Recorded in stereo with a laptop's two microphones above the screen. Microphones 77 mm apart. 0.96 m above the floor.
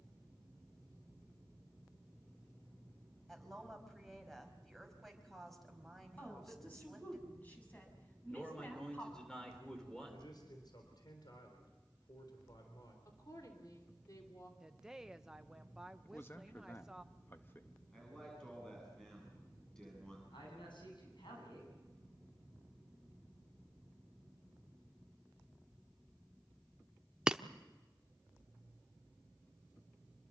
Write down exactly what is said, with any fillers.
At Loma Prieta, the earthquake caused a mine Oh, house the, to the slip. Chubut, she said. Nor am I Mizmat going to pop- deny who it was. A distance of Tent Island, four to five miles. Accordingly, they walked. The day as I went by whistling, I that, saw. I think. I liked all that family. Did one. I must seek to palliate.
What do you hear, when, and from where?
3.3 s a woman speaking: 5° left (ahead or behind), 5 m
6.2 s a woman speaking: 20° left (ahead or behind), 7 m
8.3 s a man speaking: 10° left (ahead or behind), 3 m
10.1 s a man speaking: 65° left (ahead or behind), 3.5 m
13.1 s a woman speaking: 50° left (ahead or behind), 3 m
14.6 s a woman speaking: 5° right (ahead or behind), 0.5 m
16.0 s a man speaking: 30° left (ahead or behind), 0.9 m
17.9 s a man speaking: 10° left (ahead or behind), 8 m
20.3 s a man speaking: 85° left, 9.5 m
27.3 s breaking glass: 10° right (ahead or behind), 0.7 m